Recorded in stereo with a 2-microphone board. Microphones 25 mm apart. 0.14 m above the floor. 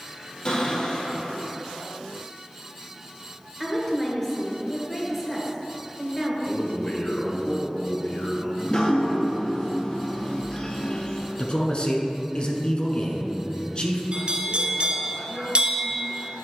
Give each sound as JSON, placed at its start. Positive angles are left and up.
{"t": 0.5, "sound": "a cupboard door", "side_deg": 35, "distance_m": 2.5}
{"t": 3.6, "sound": "a woman speaking", "side_deg": 10, "distance_m": 2.0}
{"t": 6.4, "sound": "a man speaking", "side_deg": 50, "distance_m": 1.7}
{"t": 8.6, "sound": "dripping", "side_deg": 40, "distance_m": 2.5}
{"t": 11.4, "sound": "a man speaking", "side_deg": 40, "distance_m": 1.2}
{"t": 14.1, "sound": "a bell", "side_deg": -45, "distance_m": 0.7}